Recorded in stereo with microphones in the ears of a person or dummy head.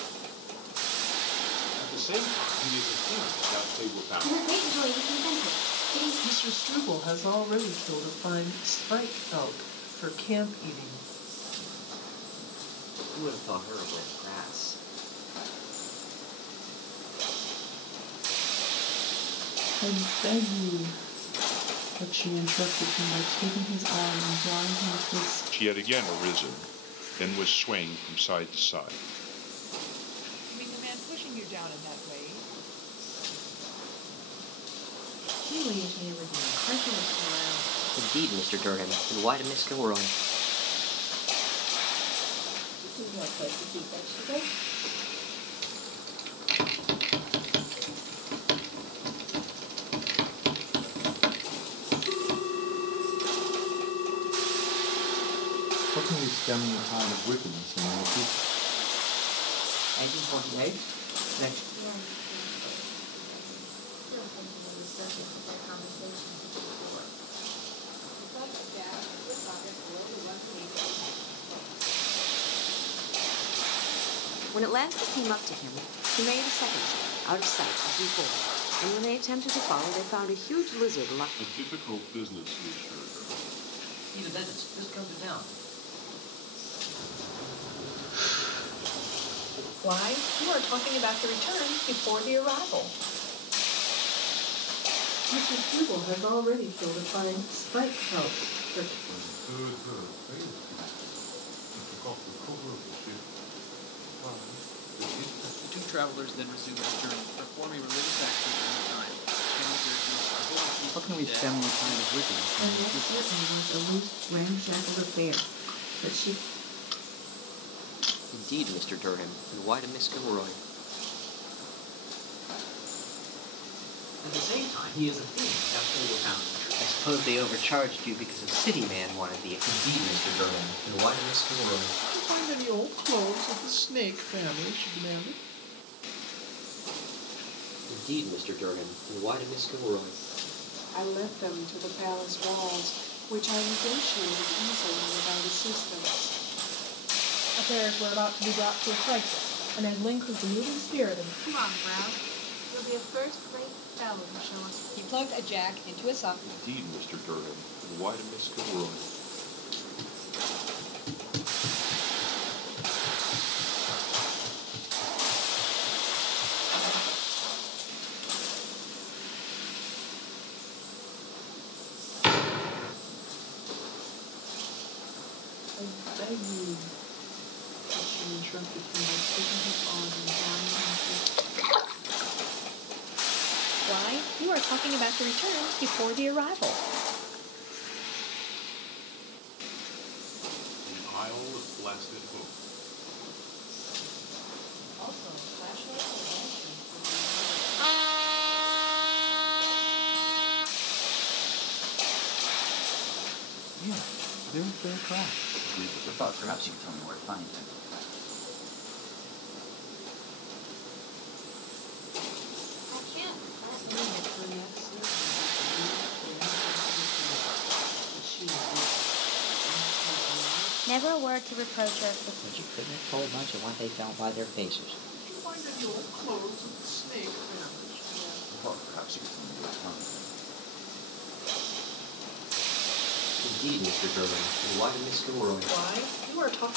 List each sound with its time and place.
1.8 s a man speaking: 20° right (ahead or behind), 1.6 m
4.2 s a woman speaking: 30° right (ahead or behind), 4 m
6.2 s a woman speaking: 70° left (ahead or behind), 1.7 m
13.2 s a man speaking: 55° left (ahead or behind), 2.5 m
19.8 s a woman speaking: centre (ahead or behind), 2.5 m
25.5 s a man speaking: 45° left (ahead or behind), 0.7 m
30.5 s a woman speaking: 40° right (ahead or behind), 1.0 m
35.4 s a woman speaking: 20° right (ahead or behind), 2.5 m
38.0 s a man speaking: 10° right (ahead or behind), 0.7 m
42.8 s a woman speaking: 30° right (ahead or behind), 1.4 m
45.6 s a rattle: 50° right (ahead or behind), 1.4 m
52.1 s a ringtone: 40° left (ahead or behind), 1.4 m
56.0 s a man speaking: 15° right (ahead or behind), 1.2 m
60.0 s a man speaking: 65° right (ahead or behind), 1.9 m
61.7 s a woman speaking: 75° right (ahead or behind), 2 m
68.2 s a woman speaking: 75° right (ahead or behind), 2.5 m
74.5 s a woman speaking: 60° left (ahead or behind), 0.8 m
81.4 s a man speaking: 5° left (ahead or behind), 3 m
84.1 s a man speaking: 65° right (ahead or behind), 4 m
87.0 s breathing: 70° right (ahead or behind), 2.5 m
89.8 s a woman speaking: 50° left (ahead or behind), 3 m
95.3 s a woman speaking: 70° right (ahead or behind), 2.5 m
99.1 s a man speaking: 50° right (ahead or behind), 1.8 m
105.6 s a man speaking: 65° left (ahead or behind), 1.0 m
111.0 s a man speaking: 10° right (ahead or behind), 0.8 m
112.6 s a woman speaking: 85° right, 1.0 m
115.3 s a camera shutter: 10° left (ahead or behind), 3.5 m
118.3 s a man speaking: 55° left (ahead or behind), 0.7 m
124.2 s a man speaking: 35° right (ahead or behind), 5 m
126.8 s a man speaking: centre (ahead or behind), 1.7 m
129.7 s a man speaking: 75° right (ahead or behind), 2.5 m
132.0 s a man speaking: 40° right (ahead or behind), 1.0 m
137.9 s a man speaking: 30° right (ahead or behind), 1.5 m
140.9 s a woman speaking: 35° left (ahead or behind), 3 m
147.6 s a woman speaking: 5° right (ahead or behind), 1.4 m
151.4 s a woman speaking: 75° right (ahead or behind), 1.2 m
155.0 s a woman speaking: 40° left (ahead or behind), 1.3 m
156.4 s a man speaking: 10° right (ahead or behind), 1.3 m
159.7 s tape being pulled: 50° right (ahead or behind), 2.0 m
166.7 s a gunshot: 60° right (ahead or behind), 2.5 m
172.2 s an explosion: 10° right (ahead or behind), 1.3 m
175.8 s a woman speaking: 25° right (ahead or behind), 1.5 m
181.3 s a splash: 65° left (ahead or behind), 0.9 m
183.9 s a woman speaking: 35° right (ahead or behind), 0.6 m
190.8 s a man speaking: 55° right (ahead or behind), 4 m
195.0 s a woman speaking: 40° right (ahead or behind), 4.5 m
197.8 s a trumpet: 30° right (ahead or behind), 0.8 m
203.8 s a man speaking: 50° left (ahead or behind), 0.5 m
206.1 s a man speaking: 15° right (ahead or behind), 1.7 m
212.9 s a woman speaking: 60° right (ahead or behind), 1.7 m
214.3 s a woman speaking: 35° left (ahead or behind), 3 m
220.9 s a woman speaking: 35° left (ahead or behind), 0.6 m
222.4 s a man speaking: 25° right (ahead or behind), 1.1 m
225.2 s a man speaking: 50° right (ahead or behind), 3.5 m
228.5 s a man speaking: 65° left (ahead or behind), 2 m
233.4 s a man speaking: 35° right (ahead or behind), 3.5 m
235.7 s a woman speaking: 50° left (ahead or behind), 2.5 m